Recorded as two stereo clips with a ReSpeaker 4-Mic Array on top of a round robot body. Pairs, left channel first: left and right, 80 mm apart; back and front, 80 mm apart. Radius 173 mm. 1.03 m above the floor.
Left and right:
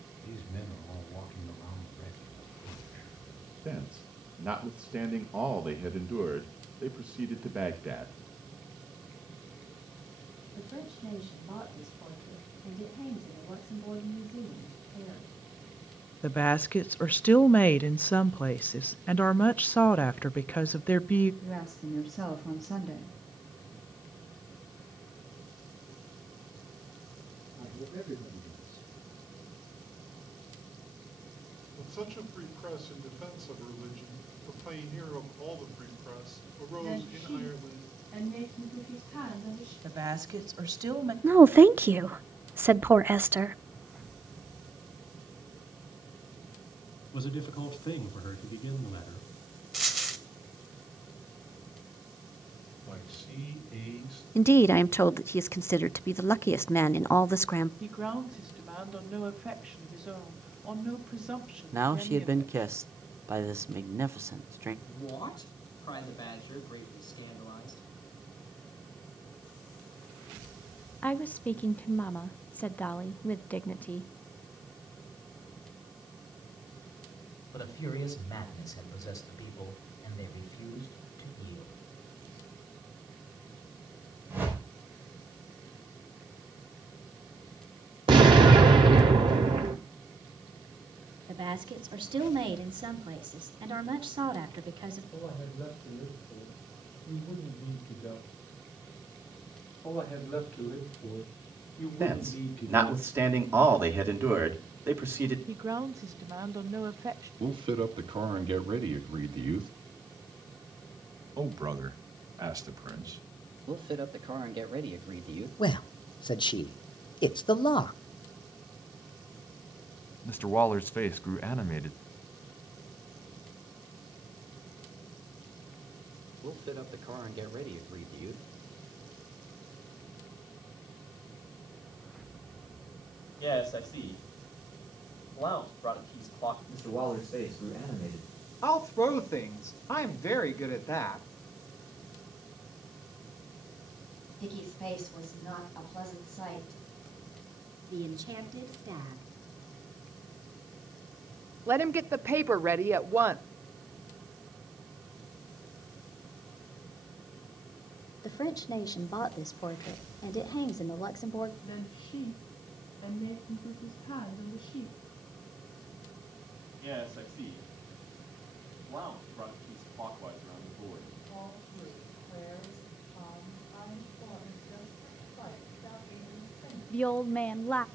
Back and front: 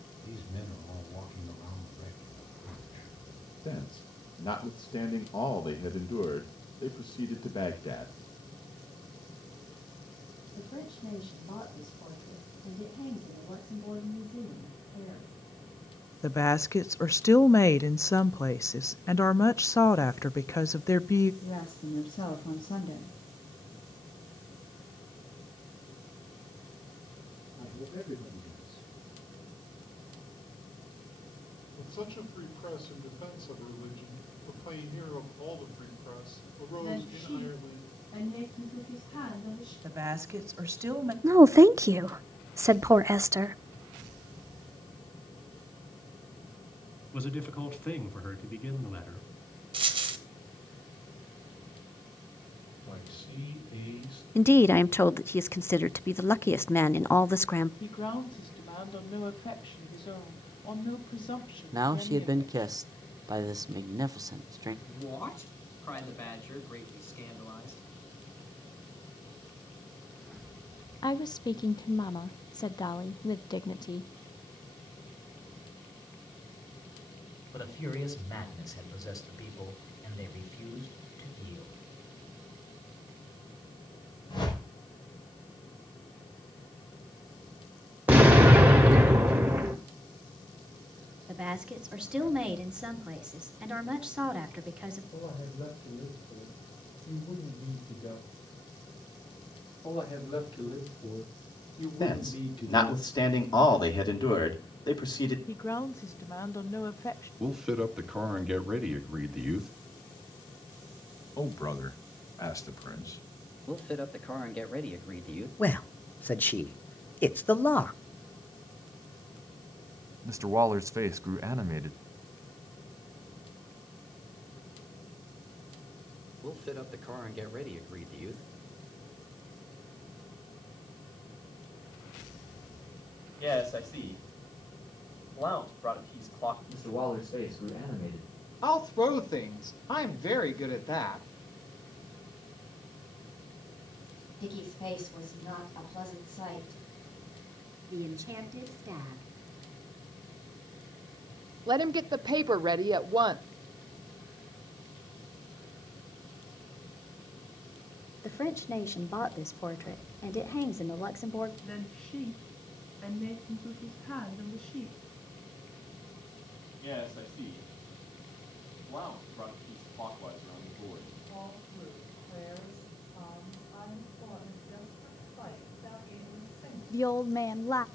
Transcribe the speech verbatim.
These men are all walking around the wreck. Thence, notwithstanding all they had endured, they proceeded to Baghdad. The French nation bought this portrait, and it hangs in the Luxembourg Museum in Paris. The baskets are still made in some places and are much sought after because of their beauty. You ask them yourself on Sunday. I hope everybody does. With such a free press in defense of religion, the pioneer of all the free press arose in Ireland. And the baskets are still made. No, thank you, said poor Esther. It was a difficult thing for her to begin the letter. Like C A's. Indeed, I am told that he is considered to be the luckiest man in all the scramble. He grounds his command on no affection of his own, on no presumption. Now she had been kissed by this magnificent strength. What? Cried the Badger, greatly scandalized. I was speaking to Mama, said Dolly, with dignity. But a furious madness had possessed the people, and they refused to yield. The baskets are still made in some places, and are much sought after because of... All I had left to live for, you wouldn't need to go. All I had left to live for, you wouldn't Thence, need to notwithstanding go. all they had endured, they proceeded. He grounds his demand on no affection. We'll fit up the car and get ready, agreed the youth. Oh, brother, asked the prince. We'll fit up the car and get ready, agreed the youth. Well, said she, it's the law. Mister Waller's face grew animated. We'll fit up the car and get ready, agreed the youth. Yes, I see. Blount brought a piece of clock. Mister Waller's face grew animated. I'll throw things. I'm very good at that. Dicky's face was not a pleasant sight. The enchanted stab. Let him get the paper ready at once. The French nation bought this portrait, and it hangs in the Luxembourg. Then she, and Nathan put his hand on the sheet. Yes, I see. Blount brought a piece clockwise around the board. All through prayers and psalms, I implore him just to fight without being seen. The old man laughed.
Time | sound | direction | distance
0.2 | a man speaking | 160° left | 7 m
3.6 | a man speaking | 165° right | 1.5 m
10.6 | a woman speaking | 170° right | 8 m
16.2 | a woman speaking | 150° left | 0.6 m
21.4 | a woman speaking | straight behind | 2 m
27.6 | a man speaking | 150° right | 9.5 m
31.8 | a man speaking | straight behind | 3.5 m
36.8 | a woman speaking | 175° right | 9 m
39.8 | a woman speaking | 55° right | 2 m
41.2 | a woman speaking | 40° right | 0.7 m
47.1 | a man speaking | 115° left | 2.5 m
49.7 | a dropped coin | 5° right | 0.7 m
52.9 | a man speaking | 175° left | 5.5 m
54.4 | a woman speaking | 135° left | 0.7 m
57.8 | a woman speaking | 170° right | 2.5 m
61.7 | a man speaking | 35° right | 0.8 m
64.8 | a man speaking | 125° left | 5.5 m
71.0 | a woman speaking | 160° left | 0.8 m
77.5 | a man speaking | 135° left | 4.5 m
84.3 | a whoosh | 155° right | 6 m
88.1 | an explosion | 70° right | 1.0 m
91.3 | a woman speaking | 80° right | 2.5 m
95.1 | a man speaking | 170° left | 6 m
99.8 | a man speaking | 165° left | 8 m
102.0 | a man speaking | 150° right | 2.5 m
105.5 | a woman speaking | 130° right | 1.3 m
107.4 | a man speaking | 85° right | 2 m
111.4 | a man speaking | 135° right | 1.3 m
113.7 | a man speaking | 105° right | 2 m
115.6 | a man speaking | 110° left | 0.7 m
120.2 | a man speaking | 30° left | 0.9 m
126.4 | a man speaking | 90° right | 2.5 m
133.4 | a man speaking | 130° left | 5.5 m
136.7 | a man speaking | straight behind | 6 m
138.6 | a woman speaking | 145° left | 1.9 m
144.4 | a woman speaking | 170° left | 8 m
147.9 | a woman speaking | 50° right | 3.5 m
151.7 | a woman speaking | 30° right | 0.6 m
158.2 | a woman speaking | 125° left | 1.4 m
161.6 | a woman speaking | 105° left | 2 m
166.8 | a man speaking | 150° right | 8 m
171.3 | a woman speaking | 145° left | 6.5 m
176.9 | a woman speaking | 155° left | 0.7 m